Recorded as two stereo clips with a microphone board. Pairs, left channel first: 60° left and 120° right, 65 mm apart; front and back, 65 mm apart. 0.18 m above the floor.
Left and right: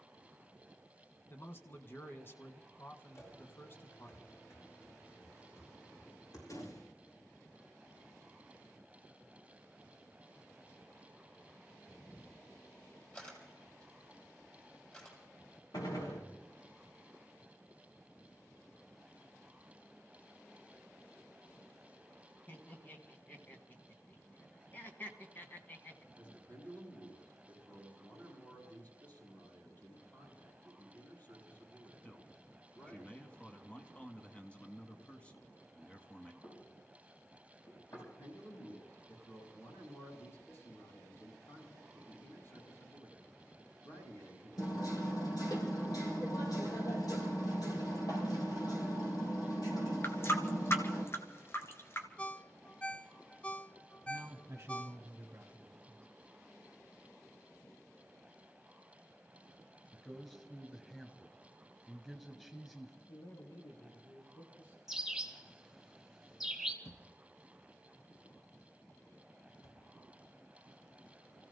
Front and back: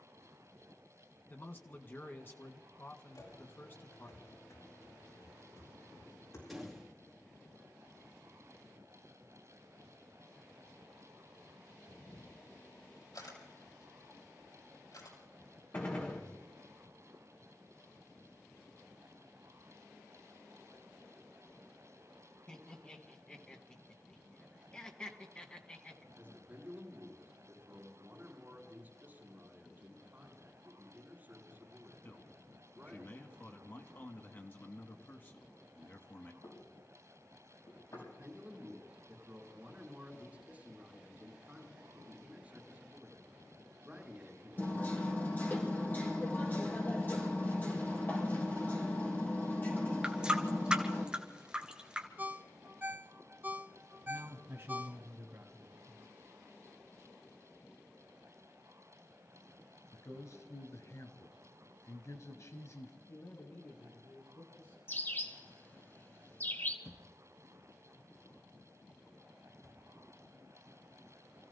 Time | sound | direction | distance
1.3 | a man speaking | 35° left | 1.5 m
3.1 | footsteps | 15° left | 7 m
6.5 | a door slam | 90° left | 8 m
11.9 | a camera shutter | 5° right | 5.5 m
15.7 | a gunshot | 60° left | 4 m
22.5 | laughter | 60° left | 1.8 m
26.1 | a man speaking | 120° left | 6.5 m
32.0 | a man speaking | 5° left | 1.7 m
36.4 | knocking | 15° left | 6.5 m
37.9 | a man speaking | 110° left | 8 m
44.6 | hammering | 60° left | 6 m
50.0 | a running tap | 105° left | 1.6 m
52.2 | a ringtone | 125° left | 0.7 m
54.0 | a man speaking | 155° right | 2 m
59.9 | a man speaking | 25° right | 2.5 m
63.1 | a man speaking | 30° left | 3.5 m
64.9 | a bird | 35° right | 2 m
66.8 | a thud | 85° left | 2.5 m